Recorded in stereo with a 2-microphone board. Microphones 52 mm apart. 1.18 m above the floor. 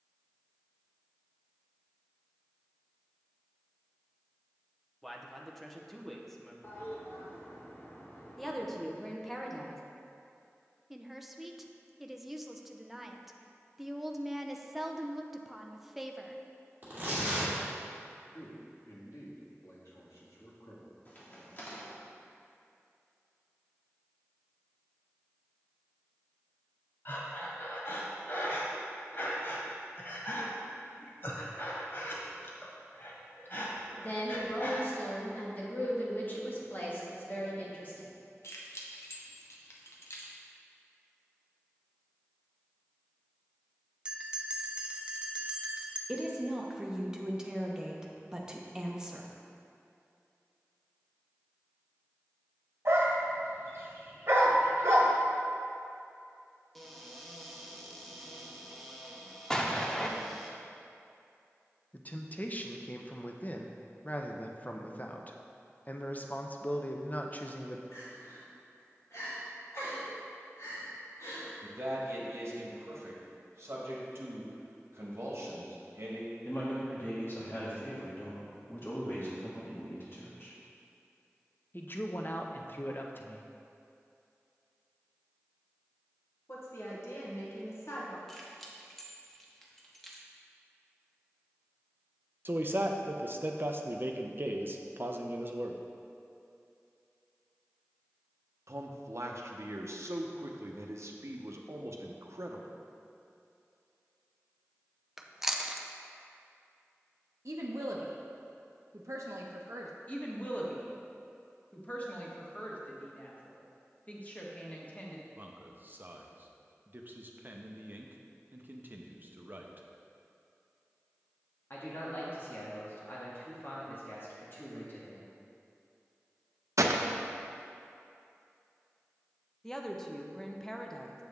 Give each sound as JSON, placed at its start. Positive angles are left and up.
{"t": 5.0, "sound": "a man speaking", "side_deg": 5, "distance_m": 0.9}
{"t": 6.6, "sound": "a toilet flushing", "side_deg": 45, "distance_m": 1.5}
{"t": 8.4, "sound": "a woman speaking", "side_deg": 0, "distance_m": 0.9}
{"t": 10.9, "sound": "a woman speaking", "side_deg": -5, "distance_m": 0.6}
{"t": 16.8, "sound": "tearing paper", "side_deg": -35, "distance_m": 2.5}
{"t": 18.3, "sound": "a man speaking", "side_deg": 85, "distance_m": 1.9}
{"t": 21.1, "sound": "a crack", "side_deg": 40, "distance_m": 1.6}
{"t": 27.1, "sound": "breathing", "side_deg": 50, "distance_m": 1.4}
{"t": 34.0, "sound": "a woman speaking", "side_deg": 40, "distance_m": 1.7}
{"t": 38.4, "sound": "keys jangling", "side_deg": 65, "distance_m": 1.0}
{"t": 44.0, "sound": "a bell", "side_deg": -20, "distance_m": 0.6}
{"t": 46.1, "sound": "a woman speaking", "side_deg": -10, "distance_m": 1.1}
{"t": 52.9, "sound": "a dog barking", "side_deg": -50, "distance_m": 1.8}
{"t": 56.8, "sound": "a cupboard door", "side_deg": 5, "distance_m": 1.0}
{"t": 59.5, "sound": "an explosion", "side_deg": 15, "distance_m": 0.7}
{"t": 61.9, "sound": "a man speaking", "side_deg": 30, "distance_m": 0.6}
{"t": 67.9, "sound": "crying", "side_deg": 80, "distance_m": 3.0}
{"t": 71.6, "sound": "a man speaking", "side_deg": -60, "distance_m": 1.6}
{"t": 76.5, "sound": "a man speaking", "side_deg": 45, "distance_m": 2.5}
{"t": 81.7, "sound": "a man speaking", "side_deg": 40, "distance_m": 0.6}
{"t": 86.5, "sound": "a woman speaking", "side_deg": 55, "distance_m": 1.1}
{"t": 88.3, "sound": "keys jangling", "side_deg": 5, "distance_m": 1.0}
{"t": 92.5, "sound": "a man speaking", "side_deg": -45, "distance_m": 0.6}
{"t": 98.7, "sound": "a man speaking", "side_deg": -65, "distance_m": 0.7}
{"t": 105.2, "sound": "chewing", "side_deg": -10, "distance_m": 0.5}
{"t": 107.5, "sound": "a woman speaking", "side_deg": -75, "distance_m": 0.7}
{"t": 110.1, "sound": "a woman speaking", "side_deg": 30, "distance_m": 1.3}
{"t": 115.3, "sound": "a man speaking", "side_deg": -40, "distance_m": 0.7}
{"t": 121.7, "sound": "a man speaking", "side_deg": 45, "distance_m": 2.0}
{"t": 126.8, "sound": "a gunshot", "side_deg": -75, "distance_m": 0.6}
{"t": 129.6, "sound": "a woman speaking", "side_deg": 10, "distance_m": 0.7}